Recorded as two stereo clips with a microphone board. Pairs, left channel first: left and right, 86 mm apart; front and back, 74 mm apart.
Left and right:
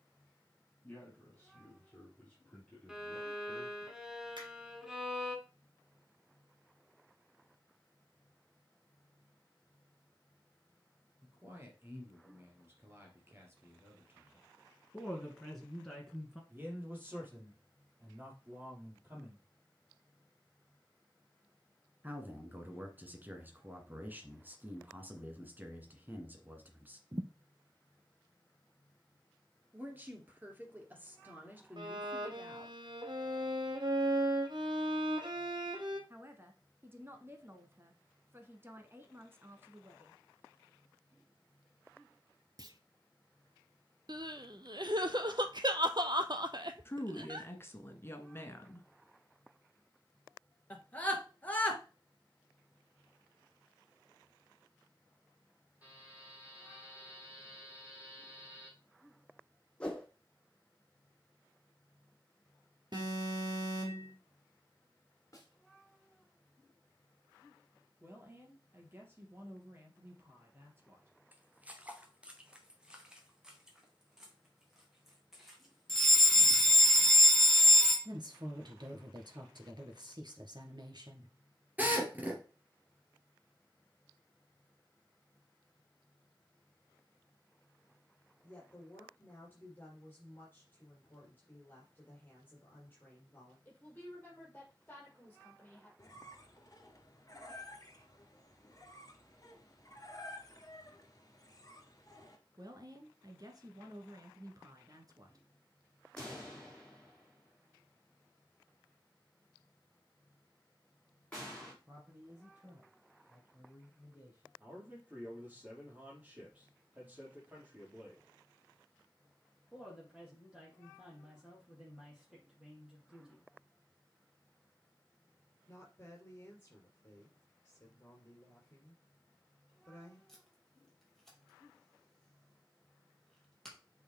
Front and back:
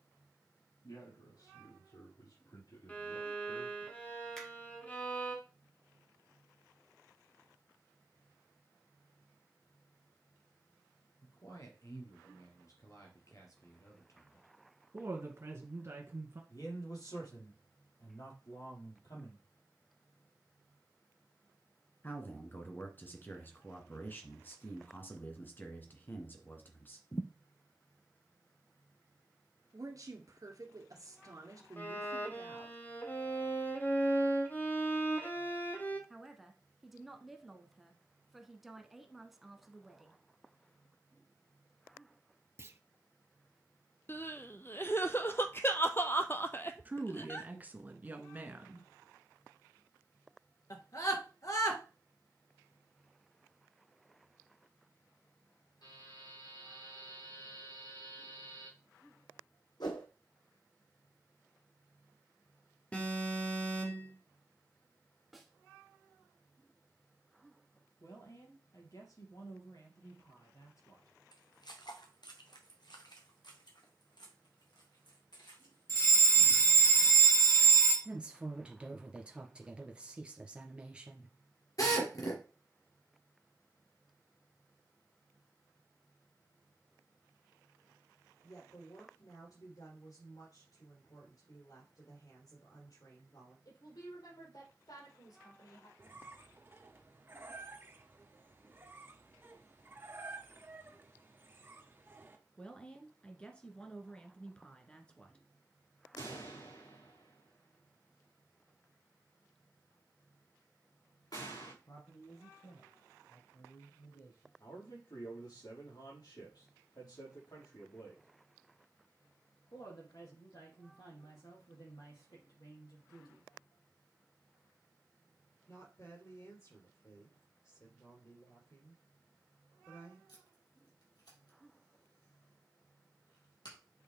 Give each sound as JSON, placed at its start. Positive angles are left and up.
{"t": 0.8, "sound": "a man speaking", "azimuth_deg": 25, "distance_m": 5.5}
{"t": 2.9, "sound": "a violin", "azimuth_deg": -15, "distance_m": 1.6}
{"t": 4.4, "sound": "a finger snap", "azimuth_deg": -85, "distance_m": 3.0}
{"t": 11.2, "sound": "a man speaking", "azimuth_deg": -35, "distance_m": 3.0}
{"t": 14.9, "sound": "a woman speaking", "azimuth_deg": 170, "distance_m": 1.8}
{"t": 16.5, "sound": "a man speaking", "azimuth_deg": -25, "distance_m": 4.5}
{"t": 22.0, "sound": "a man speaking", "azimuth_deg": -40, "distance_m": 1.8}
{"t": 27.1, "sound": "a thud", "azimuth_deg": -60, "distance_m": 0.7}
{"t": 29.7, "sound": "a woman speaking", "azimuth_deg": -155, "distance_m": 2.0}
{"t": 31.8, "sound": "a violin", "azimuth_deg": -65, "distance_m": 1.3}
{"t": 36.1, "sound": "a man speaking", "azimuth_deg": -95, "distance_m": 1.2}
{"t": 42.6, "sound": "a clunk", "azimuth_deg": -130, "distance_m": 0.7}
{"t": 44.1, "sound": "crying", "azimuth_deg": -60, "distance_m": 0.8}
{"t": 46.9, "sound": "a woman speaking", "azimuth_deg": 130, "distance_m": 1.5}
{"t": 50.7, "sound": "a scream", "azimuth_deg": 20, "distance_m": 2.0}
{"t": 55.8, "sound": "a buzzer", "azimuth_deg": -20, "distance_m": 5.5}
{"t": 59.8, "sound": "a whoosh", "azimuth_deg": 10, "distance_m": 1.8}
{"t": 62.9, "sound": "an alarm", "azimuth_deg": -70, "distance_m": 3.0}
{"t": 65.3, "sound": "a snare drum", "azimuth_deg": 90, "distance_m": 1.9}
{"t": 68.0, "sound": "a woman speaking", "azimuth_deg": -30, "distance_m": 3.5}
{"t": 71.3, "sound": "footsteps", "azimuth_deg": -20, "distance_m": 1.5}
{"t": 75.9, "sound": "a fire alarm", "azimuth_deg": 15, "distance_m": 3.0}
{"t": 78.0, "sound": "a woman speaking", "azimuth_deg": -105, "distance_m": 2.0}
{"t": 81.8, "sound": "a drill", "azimuth_deg": -25, "distance_m": 3.0}
{"t": 88.4, "sound": "a woman speaking", "azimuth_deg": 25, "distance_m": 4.0}
{"t": 93.7, "sound": "a woman speaking", "azimuth_deg": 20, "distance_m": 5.0}
{"t": 96.0, "sound": "a squeak", "azimuth_deg": 130, "distance_m": 1.5}
{"t": 102.6, "sound": "a woman speaking", "azimuth_deg": -70, "distance_m": 1.6}
{"t": 106.2, "sound": "a pop", "azimuth_deg": 10, "distance_m": 5.5}
{"t": 111.9, "sound": "a man speaking", "azimuth_deg": -20, "distance_m": 4.0}
{"t": 114.6, "sound": "a man speaking", "azimuth_deg": -20, "distance_m": 5.0}
{"t": 119.7, "sound": "a woman speaking", "azimuth_deg": -10, "distance_m": 6.0}
{"t": 125.7, "sound": "a woman speaking", "azimuth_deg": 35, "distance_m": 3.0}
{"t": 130.3, "sound": "tape being pulled", "azimuth_deg": 5, "distance_m": 4.0}